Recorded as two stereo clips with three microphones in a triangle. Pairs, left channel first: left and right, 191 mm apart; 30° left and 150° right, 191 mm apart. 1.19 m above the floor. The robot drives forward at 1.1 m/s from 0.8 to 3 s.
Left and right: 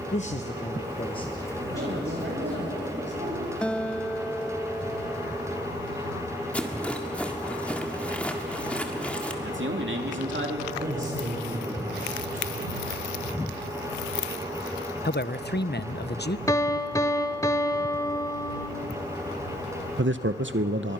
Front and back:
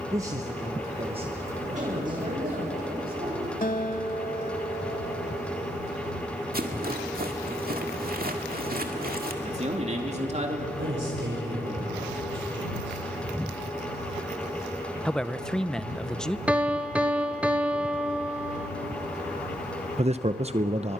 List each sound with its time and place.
0.1 s a man speaking: 140° left, 0.9 m; by 2.7 s 170° left, 3 m
1.7 s a woman speaking: 100° right, 8 m; by 3.5 s 110° right, 8.5 m
3.6 s a guitar: 5° left, 1.4 m
6.5 s a rattle: 175° left, 1.8 m
9.4 s a man speaking: 95° right, 2.5 m
10.8 s a man speaking: 135° right, 4.5 m
15.1 s a man speaking: 115° left, 0.6 m
16.5 s a piano: 135° left, 1.0 m
20.0 s a man speaking: 90° right, 0.6 m